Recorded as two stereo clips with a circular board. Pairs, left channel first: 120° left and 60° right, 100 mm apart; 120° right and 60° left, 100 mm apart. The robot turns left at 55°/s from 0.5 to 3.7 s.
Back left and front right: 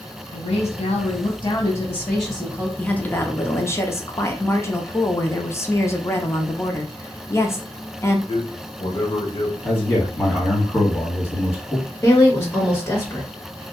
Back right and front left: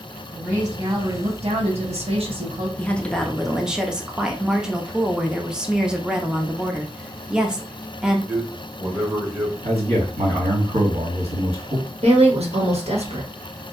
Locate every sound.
0.3 s a woman speaking: 140° left, 0.9 m; by 2.7 s 20° left, 0.9 m
2.8 s a woman speaking: 175° right, 0.6 m; by 8.2 s 135° left, 0.6 m
8.3 s a man speaking: 115° left, 1.1 m
9.6 s a man speaking: 40° left, 1.8 m
12.0 s a woman speaking: 55° left, 1.3 m